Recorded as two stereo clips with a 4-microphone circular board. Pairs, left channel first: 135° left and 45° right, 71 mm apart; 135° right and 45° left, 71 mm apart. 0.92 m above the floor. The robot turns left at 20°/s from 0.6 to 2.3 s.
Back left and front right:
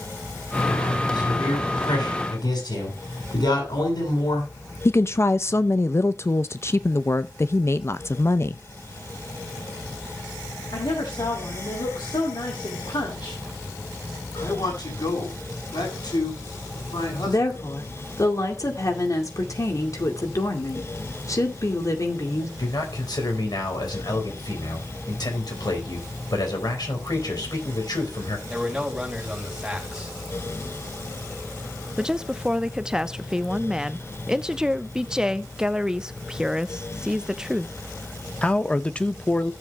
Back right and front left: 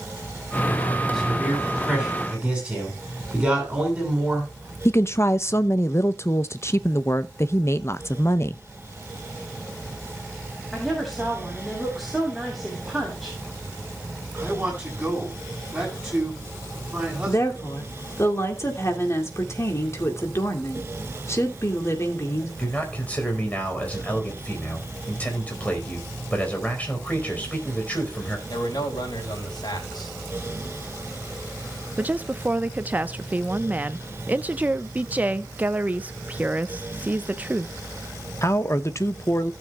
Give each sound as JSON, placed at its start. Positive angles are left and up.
{"t": 1.1, "sound": "a man speaking", "azimuth_deg": 145, "distance_m": 7.0}
{"t": 4.8, "sound": "a woman speaking", "azimuth_deg": -175, "distance_m": 0.6}
{"t": 10.7, "sound": "a woman speaking", "azimuth_deg": 135, "distance_m": 3.5}
{"t": 14.3, "sound": "a man speaking", "azimuth_deg": 125, "distance_m": 6.5}
{"t": 17.3, "sound": "a woman speaking", "azimuth_deg": 175, "distance_m": 2.5}
{"t": 22.6, "sound": "a man speaking", "azimuth_deg": 155, "distance_m": 4.0}
{"t": 28.5, "sound": "a man speaking", "azimuth_deg": -125, "distance_m": 5.0}
{"t": 32.0, "sound": "a woman speaking", "azimuth_deg": 15, "distance_m": 0.7}
{"t": 38.4, "sound": "a man speaking", "azimuth_deg": -155, "distance_m": 1.0}